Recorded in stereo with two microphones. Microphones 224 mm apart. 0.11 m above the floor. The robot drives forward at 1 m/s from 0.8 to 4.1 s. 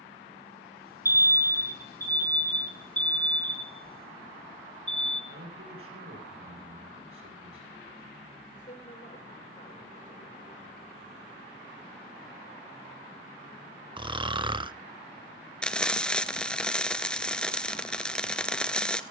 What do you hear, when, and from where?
1.1 s an alarm: 15° left (ahead or behind), 1.1 m; by 5.2 s 5° left (ahead or behind), 3.5 m
5.3 s a man speaking: 80° right, 8 m
8.5 s a man speaking: 35° left (ahead or behind), 9.5 m
14.0 s snoring: 20° right (ahead or behind), 0.6 m
15.6 s frying: 5° left (ahead or behind), 0.9 m